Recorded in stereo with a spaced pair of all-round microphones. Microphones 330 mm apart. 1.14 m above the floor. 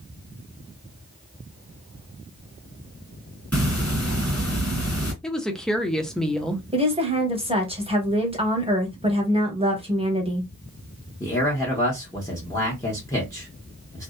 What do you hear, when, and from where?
3.5 s ticking: 5° left (ahead or behind), 1.7 m
5.2 s a woman speaking: centre (ahead or behind), 0.6 m
6.7 s a woman speaking: 15° right (ahead or behind), 1.0 m
11.2 s a man speaking: 10° left (ahead or behind), 0.9 m